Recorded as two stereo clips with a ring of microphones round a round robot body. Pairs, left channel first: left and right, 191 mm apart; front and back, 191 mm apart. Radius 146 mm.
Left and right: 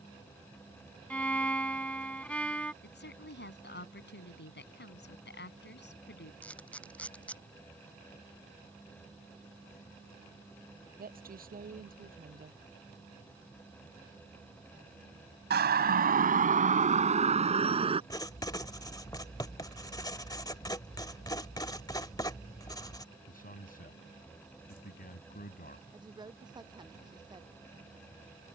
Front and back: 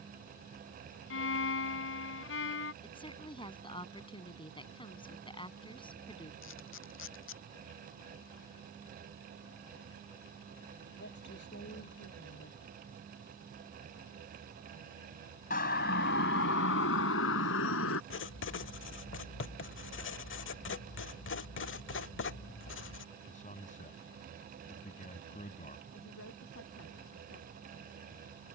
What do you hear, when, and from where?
1.1 s a violin: 5° left
2.8 s a woman speaking: 65° left
6.4 s a camera shutter: 5° left
11.0 s a woman speaking: 50° right
15.5 s a siren: 60° right; by 18.0 s 30° right
18.1 s writing: 15° left
23.3 s a man speaking: 50° left
25.9 s a woman speaking: 20° right